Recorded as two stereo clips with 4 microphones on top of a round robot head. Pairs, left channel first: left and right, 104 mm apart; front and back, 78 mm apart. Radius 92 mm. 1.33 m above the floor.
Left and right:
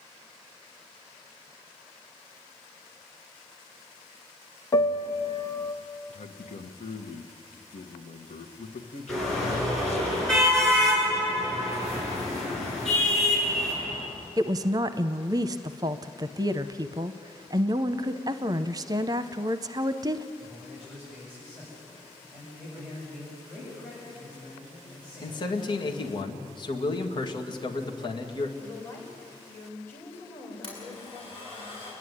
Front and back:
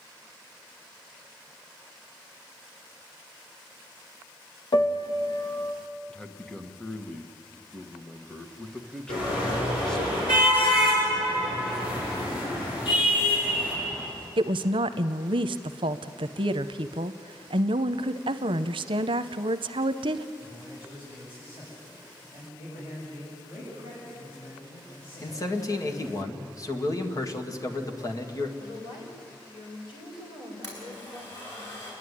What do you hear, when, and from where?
4.7 s a piano: 30° left, 1.3 m
6.1 s a man speaking: 80° left, 1.3 m
9.1 s a car horn: 5° left, 9.5 m
14.4 s a woman speaking: 150° right, 0.6 m
20.4 s a man speaking: 5° left, 8.5 m
25.2 s a man speaking: 45° left, 2 m
28.6 s a woman speaking: 20° left, 6 m
30.6 s a blender: 45° left, 9.5 m